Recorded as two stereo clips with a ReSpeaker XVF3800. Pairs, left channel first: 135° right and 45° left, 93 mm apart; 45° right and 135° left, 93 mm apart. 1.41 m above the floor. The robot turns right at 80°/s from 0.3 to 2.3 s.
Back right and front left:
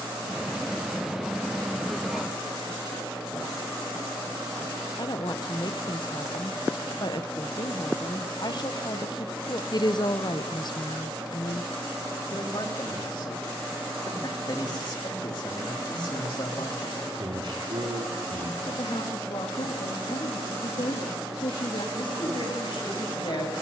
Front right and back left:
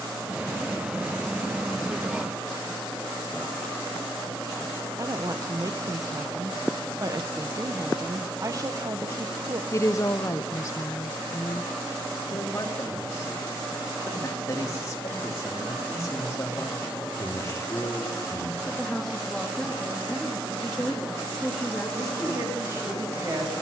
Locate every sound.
5.0 s a woman speaking: 175° right, 1.1 m
9.7 s a woman speaking: 100° right, 0.7 m
12.3 s a man speaking: 100° right, 3 m
17.1 s a man speaking: 15° left, 4 m
18.6 s a woman speaking: 130° right, 3 m
21.9 s a woman speaking: 165° right, 8 m